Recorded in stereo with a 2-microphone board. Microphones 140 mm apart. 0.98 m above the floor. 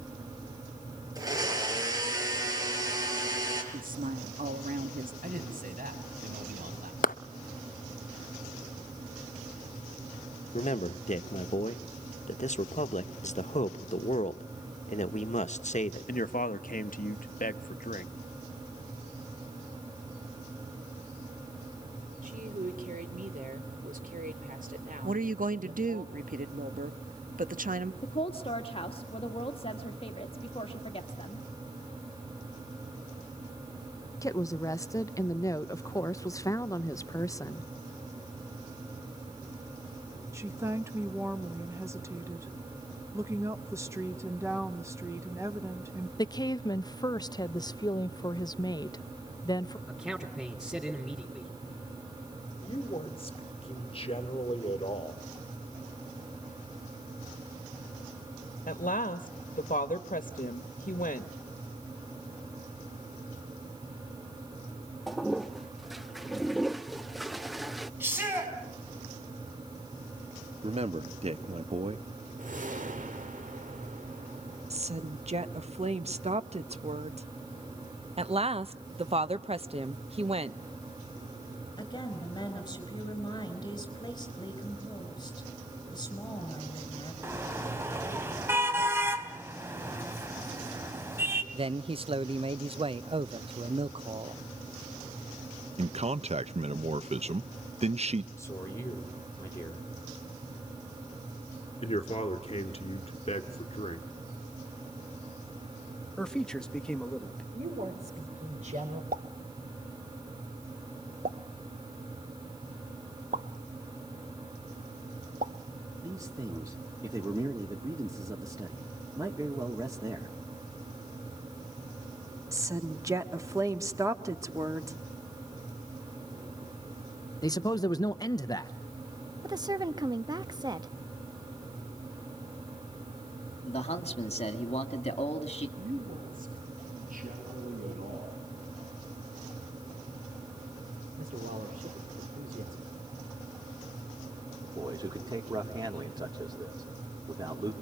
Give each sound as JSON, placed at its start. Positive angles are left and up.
{"t": 1.1, "sound": "a blender", "side_deg": -25, "distance_m": 5.5}
{"t": 3.7, "sound": "a woman speaking", "side_deg": -85, "distance_m": 1.4}
{"t": 5.2, "sound": "a man speaking", "side_deg": -85, "distance_m": 6.0}
{"t": 7.0, "sound": "a clap", "side_deg": 80, "distance_m": 0.6}
{"t": 10.5, "sound": "a man speaking", "side_deg": 55, "distance_m": 1.1}
{"t": 16.1, "sound": "a man speaking", "side_deg": 75, "distance_m": 0.9}
{"t": 22.2, "sound": "a woman speaking", "side_deg": -75, "distance_m": 3.5}
{"t": 25.0, "sound": "a woman speaking", "side_deg": -75, "distance_m": 1.2}
{"t": 28.0, "sound": "a woman speaking", "side_deg": 45, "distance_m": 1.6}
{"t": 34.2, "sound": "a woman speaking", "side_deg": 25, "distance_m": 0.7}
{"t": 40.3, "sound": "a woman speaking", "side_deg": -20, "distance_m": 1.4}
{"t": 46.2, "sound": "a woman speaking", "side_deg": 30, "distance_m": 0.7}
{"t": 49.9, "sound": "a man speaking", "side_deg": -5, "distance_m": 3.5}
{"t": 52.6, "sound": "a man speaking", "side_deg": 40, "distance_m": 2.5}
{"t": 58.7, "sound": "a woman speaking", "side_deg": 70, "distance_m": 1.3}
{"t": 65.1, "sound": "a toilet flushing", "side_deg": 0, "distance_m": 0.5}
{"t": 68.0, "sound": "a shout", "side_deg": -15, "distance_m": 7.0}
{"t": 70.6, "sound": "a man speaking", "side_deg": -50, "distance_m": 1.1}
{"t": 72.4, "sound": "a whoosh", "side_deg": -65, "distance_m": 1.6}
{"t": 74.7, "sound": "a woman speaking", "side_deg": -50, "distance_m": 1.2}
{"t": 78.2, "sound": "a woman speaking", "side_deg": -45, "distance_m": 1.0}
{"t": 81.8, "sound": "a woman speaking", "side_deg": 30, "distance_m": 6.0}
{"t": 87.2, "sound": "a car horn", "side_deg": -15, "distance_m": 2.5}
{"t": 91.5, "sound": "a man speaking", "side_deg": -40, "distance_m": 0.5}
{"t": 95.8, "sound": "a man speaking", "side_deg": -50, "distance_m": 0.8}
{"t": 98.4, "sound": "a man speaking", "side_deg": 20, "distance_m": 4.0}
{"t": 101.8, "sound": "a man speaking", "side_deg": 45, "distance_m": 3.0}
{"t": 106.2, "sound": "a man speaking", "side_deg": 5, "distance_m": 1.2}
{"t": 107.5, "sound": "a man speaking", "side_deg": -75, "distance_m": 4.5}
{"t": 109.1, "sound": "a pop", "side_deg": -85, "distance_m": 0.9}
{"t": 116.0, "sound": "a man speaking", "side_deg": -25, "distance_m": 2.0}
{"t": 122.5, "sound": "a woman speaking", "side_deg": -20, "distance_m": 1.7}
{"t": 127.4, "sound": "a man speaking", "side_deg": 25, "distance_m": 0.8}
{"t": 129.4, "sound": "a woman speaking", "side_deg": -30, "distance_m": 0.9}
{"t": 133.7, "sound": "a man speaking", "side_deg": 45, "distance_m": 2.5}
{"t": 135.8, "sound": "a man speaking", "side_deg": -85, "distance_m": 9.0}
{"t": 141.2, "sound": "a man speaking", "side_deg": -80, "distance_m": 3.5}
{"t": 144.8, "sound": "a man speaking", "side_deg": -35, "distance_m": 3.0}